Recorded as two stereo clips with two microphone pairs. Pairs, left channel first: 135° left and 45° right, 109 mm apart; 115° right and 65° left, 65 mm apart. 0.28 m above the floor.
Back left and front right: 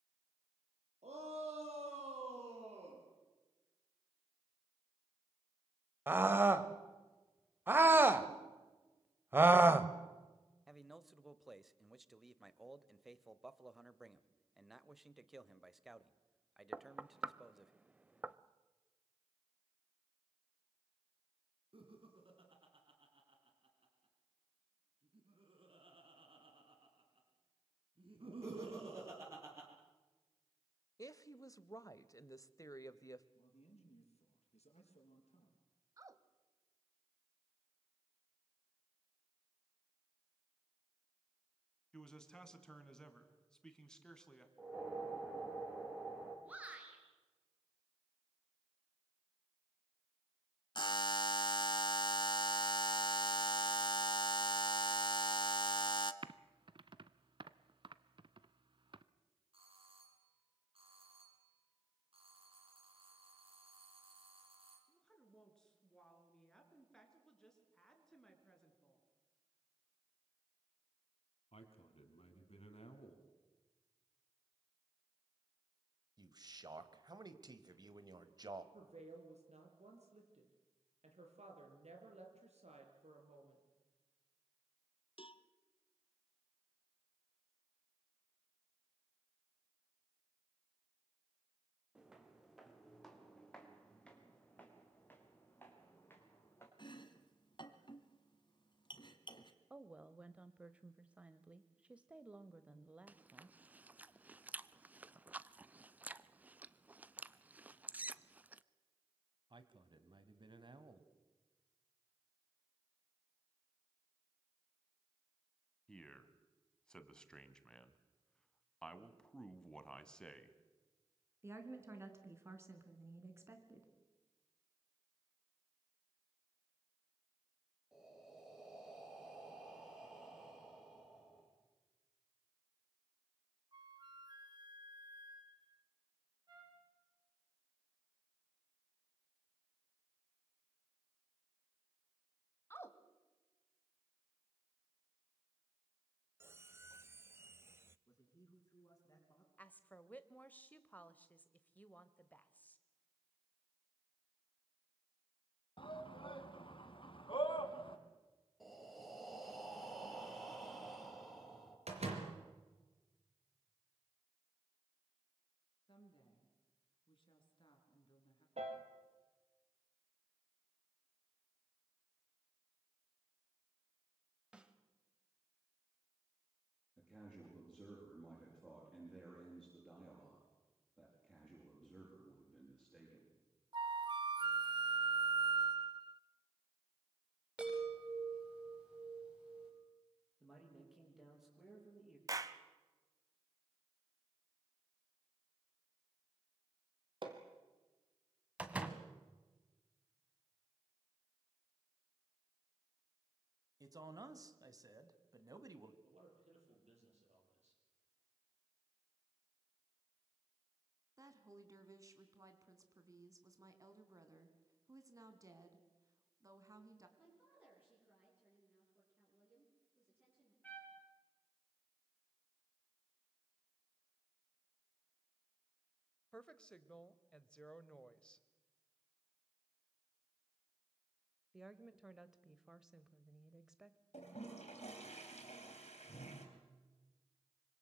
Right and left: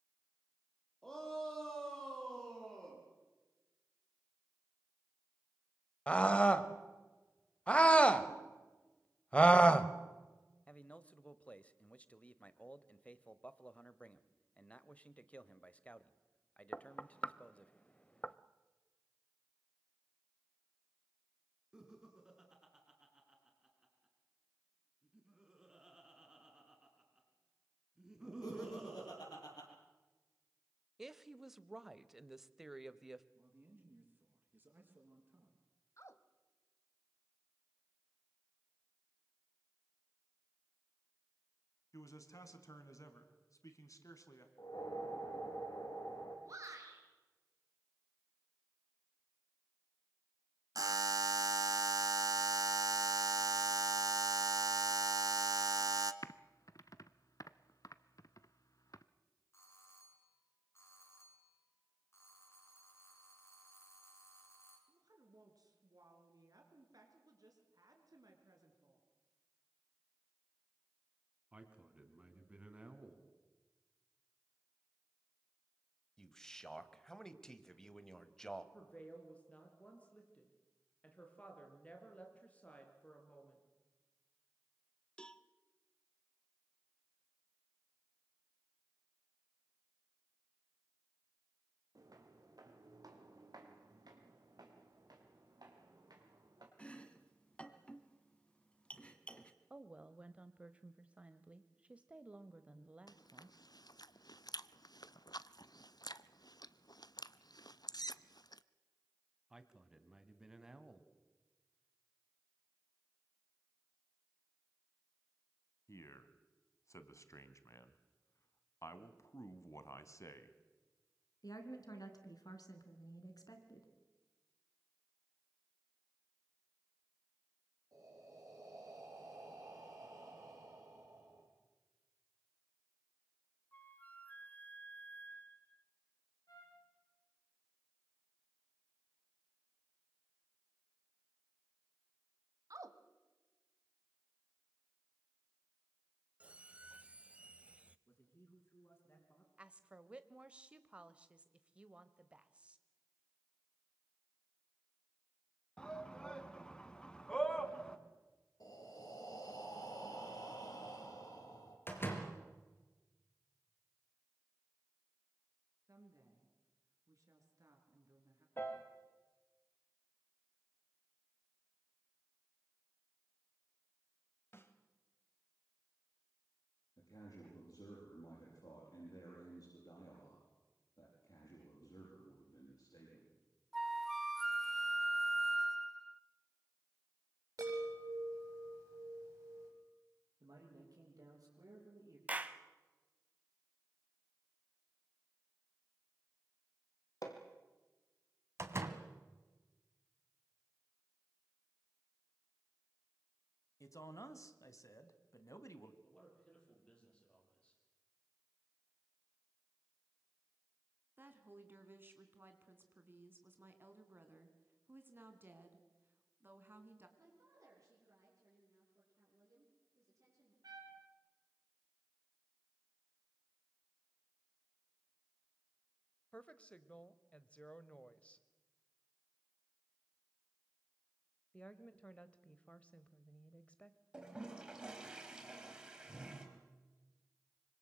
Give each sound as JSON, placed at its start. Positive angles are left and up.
{"t": 1.0, "sound": "a shout", "azimuth_deg": -30, "distance_m": 6.0}
{"t": 6.1, "sound": "a scream", "azimuth_deg": -75, "distance_m": 1.4}
{"t": 10.7, "sound": "a man speaking", "azimuth_deg": -125, "distance_m": 0.9}
{"t": 16.7, "sound": "knocking", "azimuth_deg": -90, "distance_m": 0.6}
{"t": 21.7, "sound": "laughter", "azimuth_deg": -15, "distance_m": 3.5}
{"t": 28.4, "sound": "laughter", "azimuth_deg": -110, "distance_m": 9.5}
{"t": 31.0, "sound": "a woman speaking", "azimuth_deg": 145, "distance_m": 1.0}
{"t": 33.4, "sound": "a man speaking", "azimuth_deg": 125, "distance_m": 4.5}
{"t": 36.0, "sound": "a woman speaking", "azimuth_deg": -90, "distance_m": 1.3}
{"t": 41.9, "sound": "a man speaking", "azimuth_deg": -140, "distance_m": 2.5}
{"t": 44.6, "sound": "a whoosh", "azimuth_deg": -120, "distance_m": 4.5}
{"t": 46.5, "sound": "a shout", "azimuth_deg": 35, "distance_m": 5.0}
{"t": 50.8, "sound": "a buzzer", "azimuth_deg": 90, "distance_m": 0.9}
{"t": 56.2, "sound": "typing on a keyboard", "azimuth_deg": -85, "distance_m": 0.7}
{"t": 59.5, "sound": "a doorbell", "azimuth_deg": -70, "distance_m": 6.0}
{"t": 64.9, "sound": "a woman speaking", "azimuth_deg": 50, "distance_m": 4.5}
{"t": 71.5, "sound": "a man speaking", "azimuth_deg": 135, "distance_m": 3.0}
{"t": 76.2, "sound": "a man speaking", "azimuth_deg": -35, "distance_m": 1.6}
{"t": 78.7, "sound": "a woman speaking", "azimuth_deg": -45, "distance_m": 5.0}
{"t": 85.2, "sound": "a cowbell", "azimuth_deg": 170, "distance_m": 0.9}
{"t": 92.0, "sound": "footsteps", "azimuth_deg": 40, "distance_m": 3.5}
{"t": 96.8, "sound": "chopping", "azimuth_deg": 175, "distance_m": 1.8}
{"t": 99.7, "sound": "a woman speaking", "azimuth_deg": 20, "distance_m": 1.0}
{"t": 103.1, "sound": "chewing", "azimuth_deg": -120, "distance_m": 0.6}
{"t": 109.5, "sound": "a man speaking", "azimuth_deg": -15, "distance_m": 1.7}
{"t": 115.9, "sound": "a man speaking", "azimuth_deg": -140, "distance_m": 1.8}
{"t": 121.4, "sound": "a woman speaking", "azimuth_deg": -110, "distance_m": 3.0}
{"t": 127.9, "sound": "breathing", "azimuth_deg": 40, "distance_m": 6.5}
{"t": 133.7, "sound": "a flute", "azimuth_deg": -65, "distance_m": 1.5}
{"t": 136.5, "sound": "a trumpet", "azimuth_deg": -95, "distance_m": 6.5}
{"t": 142.7, "sound": "a woman speaking", "azimuth_deg": 70, "distance_m": 1.6}
{"t": 146.4, "sound": "a squeak", "azimuth_deg": 10, "distance_m": 0.6}
{"t": 148.1, "sound": "a man speaking", "azimuth_deg": -165, "distance_m": 3.5}
{"t": 149.6, "sound": "a woman speaking", "azimuth_deg": 90, "distance_m": 1.0}
{"t": 155.8, "sound": "a shout", "azimuth_deg": 170, "distance_m": 2.0}
{"t": 158.6, "sound": "breathing", "azimuth_deg": -135, "distance_m": 3.5}
{"t": 161.9, "sound": "a door slam", "azimuth_deg": -60, "distance_m": 4.0}
{"t": 165.9, "sound": "a woman speaking", "azimuth_deg": 95, "distance_m": 5.0}
{"t": 168.6, "sound": "a piano", "azimuth_deg": -60, "distance_m": 3.0}
{"t": 174.5, "sound": "a snare drum", "azimuth_deg": -120, "distance_m": 1.7}
{"t": 177.0, "sound": "a man speaking", "azimuth_deg": -125, "distance_m": 7.0}
{"t": 183.7, "sound": "a flute", "azimuth_deg": -30, "distance_m": 0.7}
{"t": 187.6, "sound": "a chime", "azimuth_deg": 35, "distance_m": 9.5}
{"t": 190.4, "sound": "a man speaking", "azimuth_deg": 40, "distance_m": 8.0}
{"t": 192.3, "sound": "a clap", "azimuth_deg": 5, "distance_m": 1.2}
{"t": 197.2, "sound": "hammering", "azimuth_deg": -85, "distance_m": 3.0}
{"t": 198.6, "sound": "a door slam", "azimuth_deg": 30, "distance_m": 1.9}
{"t": 203.8, "sound": "a man speaking", "azimuth_deg": -95, "distance_m": 1.9}
{"t": 206.0, "sound": "a man speaking", "azimuth_deg": -40, "distance_m": 9.0}
{"t": 211.2, "sound": "a woman speaking", "azimuth_deg": 10, "distance_m": 3.0}
{"t": 217.2, "sound": "a woman speaking", "azimuth_deg": 30, "distance_m": 8.0}
{"t": 220.6, "sound": "a trumpet", "azimuth_deg": 60, "distance_m": 5.5}
{"t": 226.3, "sound": "a woman speaking", "azimuth_deg": -155, "distance_m": 1.1}
{"t": 231.5, "sound": "a woman speaking", "azimuth_deg": -115, "distance_m": 0.9}
{"t": 234.1, "sound": "a toilet flushing", "azimuth_deg": 140, "distance_m": 4.5}